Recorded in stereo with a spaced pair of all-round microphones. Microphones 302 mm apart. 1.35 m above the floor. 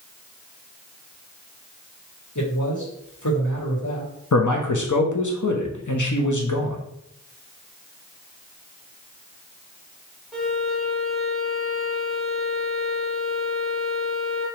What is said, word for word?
It was, for the matter of that. Her microscope was hooded, and she was gone.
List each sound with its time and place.
2.4 s a man speaking: 75° left (ahead or behind), 1.9 m
4.3 s a man speaking: 75° left (ahead or behind), 0.8 m
10.3 s a violin: centre (ahead or behind), 1.2 m